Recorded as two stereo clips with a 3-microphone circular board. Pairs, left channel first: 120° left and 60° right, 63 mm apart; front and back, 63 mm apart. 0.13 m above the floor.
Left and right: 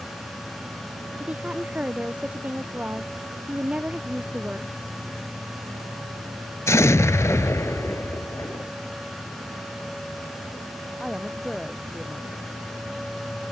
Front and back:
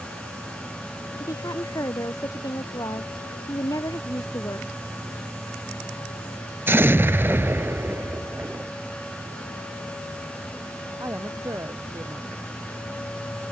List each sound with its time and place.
1.2 s a woman speaking: 5° left; by 4.7 s 10° left
6.7 s an explosion: 140° left
11.0 s a woman speaking: 150° right